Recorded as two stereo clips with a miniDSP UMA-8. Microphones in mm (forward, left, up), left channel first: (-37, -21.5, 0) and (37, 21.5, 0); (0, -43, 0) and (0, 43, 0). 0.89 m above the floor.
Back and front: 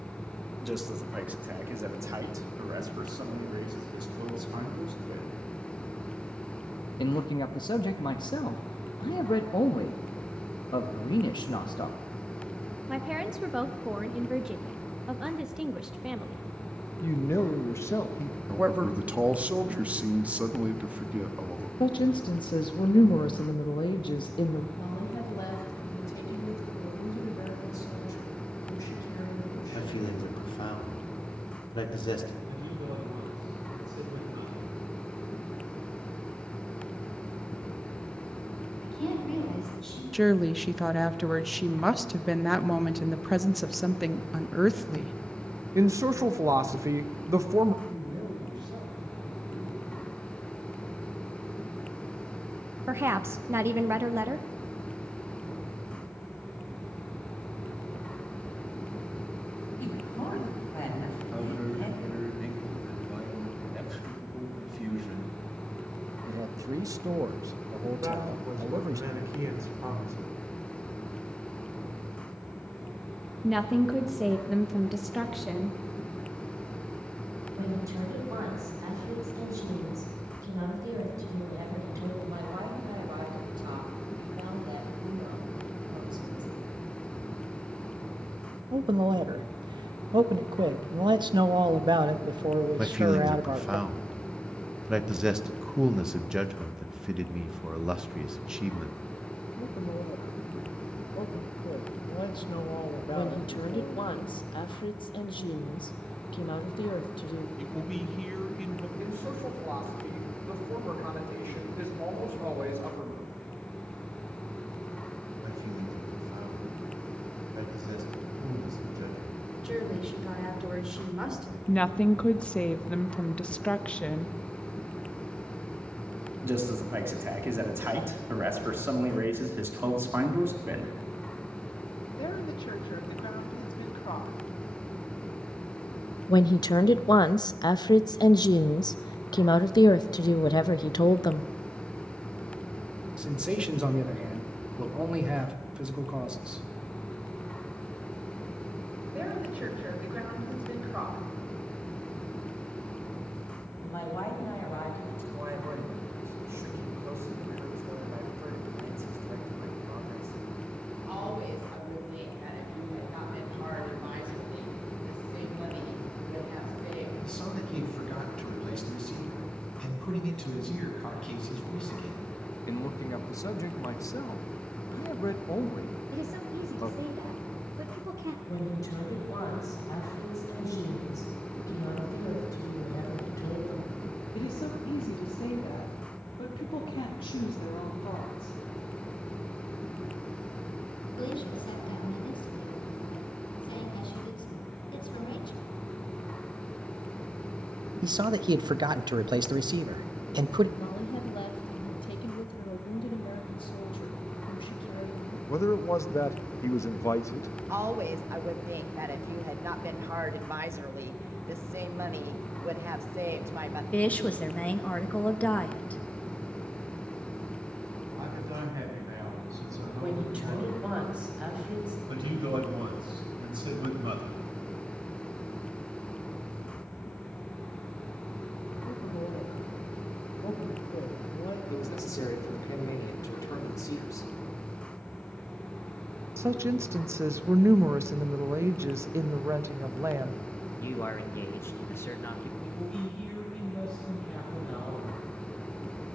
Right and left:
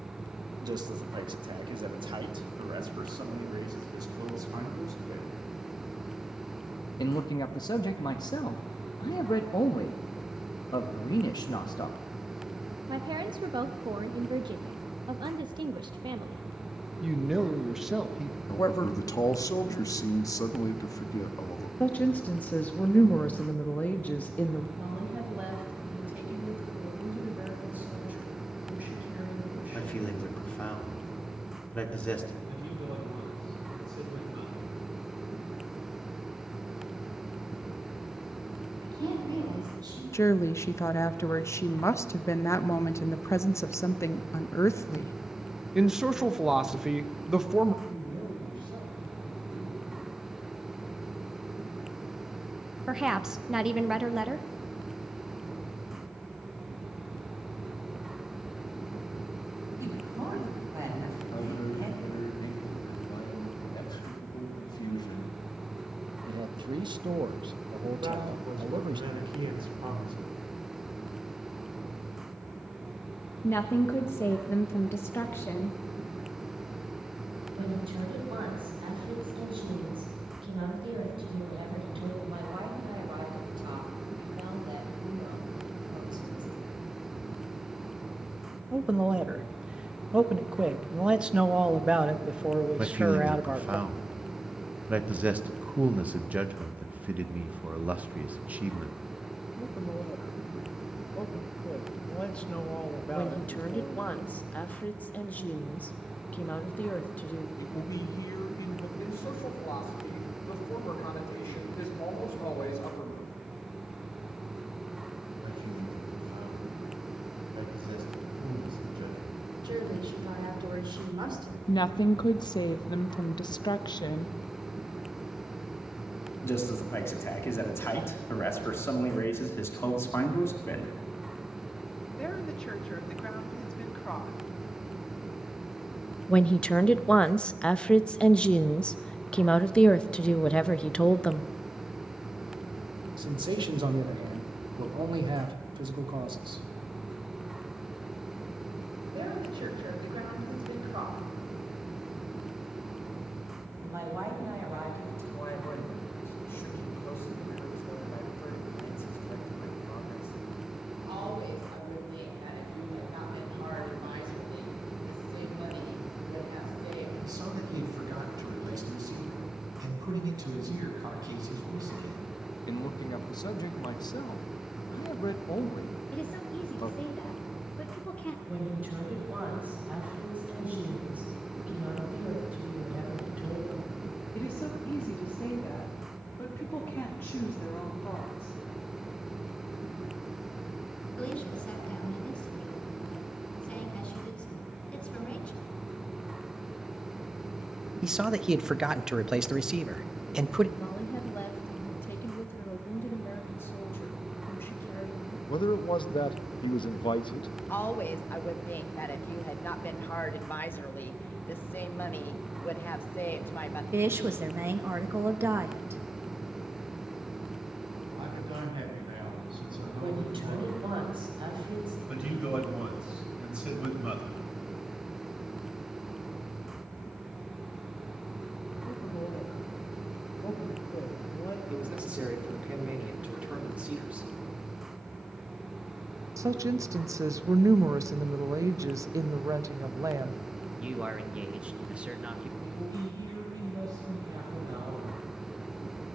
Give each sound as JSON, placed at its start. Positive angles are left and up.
{"t": 0.6, "sound": "a man speaking", "azimuth_deg": 125, "distance_m": 1.2}
{"t": 7.0, "sound": "a man speaking", "azimuth_deg": -125, "distance_m": 0.8}
{"t": 12.9, "sound": "a woman speaking", "azimuth_deg": 115, "distance_m": 0.7}
{"t": 17.0, "sound": "a man speaking", "azimuth_deg": 170, "distance_m": 1.1}
{"t": 18.5, "sound": "a man speaking", "azimuth_deg": -45, "distance_m": 1.0}
{"t": 21.8, "sound": "a woman speaking", "azimuth_deg": -160, "distance_m": 0.9}
{"t": 24.8, "sound": "a woman speaking", "azimuth_deg": 160, "distance_m": 5.0}
{"t": 29.7, "sound": "a man speaking", "azimuth_deg": -165, "distance_m": 2.0}
{"t": 32.5, "sound": "a man speaking", "azimuth_deg": 60, "distance_m": 2.5}
{"t": 38.8, "sound": "a woman speaking", "azimuth_deg": 125, "distance_m": 6.0}
{"t": 40.1, "sound": "a woman speaking", "azimuth_deg": -60, "distance_m": 0.7}
{"t": 45.8, "sound": "a man speaking", "azimuth_deg": 10, "distance_m": 0.8}
{"t": 47.8, "sound": "a man speaking", "azimuth_deg": 65, "distance_m": 6.5}
{"t": 52.9, "sound": "a woman speaking", "azimuth_deg": 15, "distance_m": 0.7}
{"t": 59.8, "sound": "a man speaking", "azimuth_deg": 145, "distance_m": 5.5}
{"t": 61.3, "sound": "a man speaking", "azimuth_deg": -55, "distance_m": 3.5}
{"t": 66.3, "sound": "a man speaking", "azimuth_deg": 75, "distance_m": 0.7}
{"t": 68.0, "sound": "a man speaking", "azimuth_deg": 85, "distance_m": 2.5}
{"t": 73.4, "sound": "a woman speaking", "azimuth_deg": -55, "distance_m": 0.9}
{"t": 77.5, "sound": "a woman speaking", "azimuth_deg": 85, "distance_m": 7.0}
{"t": 82.2, "sound": "a woman speaking", "azimuth_deg": 60, "distance_m": 5.5}
{"t": 88.7, "sound": "a man speaking", "azimuth_deg": 15, "distance_m": 0.9}
{"t": 92.8, "sound": "a man speaking", "azimuth_deg": 95, "distance_m": 0.8}
{"t": 99.6, "sound": "a man speaking", "azimuth_deg": -165, "distance_m": 1.2}
{"t": 103.1, "sound": "a woman speaking", "azimuth_deg": -160, "distance_m": 1.0}
{"t": 107.6, "sound": "a man speaking", "azimuth_deg": -60, "distance_m": 1.3}
{"t": 109.0, "sound": "a man speaking", "azimuth_deg": -30, "distance_m": 3.5}
{"t": 115.4, "sound": "a man speaking", "azimuth_deg": 75, "distance_m": 4.0}
{"t": 119.6, "sound": "a woman speaking", "azimuth_deg": 115, "distance_m": 3.0}
{"t": 121.7, "sound": "a woman speaking", "azimuth_deg": -75, "distance_m": 0.7}
{"t": 126.4, "sound": "a man speaking", "azimuth_deg": -30, "distance_m": 2.0}
{"t": 132.2, "sound": "a woman speaking", "azimuth_deg": -170, "distance_m": 1.5}
{"t": 136.3, "sound": "a woman speaking", "azimuth_deg": -165, "distance_m": 0.5}
{"t": 143.2, "sound": "a man speaking", "azimuth_deg": 110, "distance_m": 1.6}
{"t": 149.1, "sound": "a woman speaking", "azimuth_deg": 105, "distance_m": 4.5}
{"t": 153.8, "sound": "a woman speaking", "azimuth_deg": 150, "distance_m": 5.5}
{"t": 155.3, "sound": "a man speaking", "azimuth_deg": -30, "distance_m": 3.5}
{"t": 161.1, "sound": "a woman speaking", "azimuth_deg": 105, "distance_m": 7.0}
{"t": 167.2, "sound": "a man speaking", "azimuth_deg": 130, "distance_m": 6.0}
{"t": 172.7, "sound": "a man speaking", "azimuth_deg": -110, "distance_m": 0.9}
{"t": 176.1, "sound": "a woman speaking", "azimuth_deg": -15, "distance_m": 1.5}
{"t": 178.5, "sound": "a woman speaking", "azimuth_deg": 165, "distance_m": 5.0}
{"t": 184.3, "sound": "a woman speaking", "azimuth_deg": -155, "distance_m": 1.5}
{"t": 191.2, "sound": "a woman speaking", "azimuth_deg": -170, "distance_m": 4.5}
{"t": 198.0, "sound": "a man speaking", "azimuth_deg": 10, "distance_m": 0.6}
{"t": 200.8, "sound": "a woman speaking", "azimuth_deg": -155, "distance_m": 1.0}
{"t": 205.5, "sound": "a man speaking", "azimuth_deg": -95, "distance_m": 0.6}
{"t": 207.7, "sound": "a woman speaking", "azimuth_deg": -25, "distance_m": 1.0}
{"t": 213.9, "sound": "a woman speaking", "azimuth_deg": 145, "distance_m": 1.1}
{"t": 218.2, "sound": "a man speaking", "azimuth_deg": 80, "distance_m": 5.5}
{"t": 220.0, "sound": "a woman speaking", "azimuth_deg": 110, "distance_m": 4.5}
{"t": 222.1, "sound": "a man speaking", "azimuth_deg": 15, "distance_m": 4.5}
{"t": 228.8, "sound": "a man speaking", "azimuth_deg": -140, "distance_m": 2.0}
{"t": 231.7, "sound": "a man speaking", "azimuth_deg": 165, "distance_m": 2.5}
{"t": 236.4, "sound": "a woman speaking", "azimuth_deg": 70, "distance_m": 0.7}
{"t": 240.8, "sound": "a man speaking", "azimuth_deg": 160, "distance_m": 1.2}
{"t": 242.6, "sound": "a man speaking", "azimuth_deg": 130, "distance_m": 4.0}